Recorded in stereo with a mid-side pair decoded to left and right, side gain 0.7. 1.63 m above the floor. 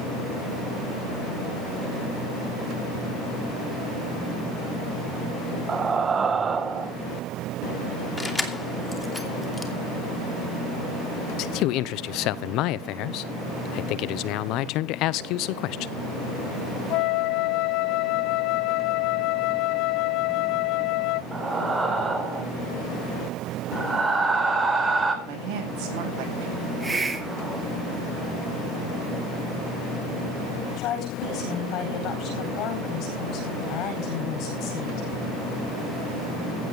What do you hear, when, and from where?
5.7 s breathing: 25° right, 1.6 m
8.2 s keys jangling: 10° left, 2.5 m
11.4 s a man speaking: 60° left, 0.9 m
16.9 s a flute: 60° left, 0.7 m
21.3 s breathing: 15° right, 4 m
25.2 s a woman speaking: 60° right, 7.5 m
26.6 s a hiss: 15° right, 2 m
30.8 s a woman speaking: 55° left, 9.5 m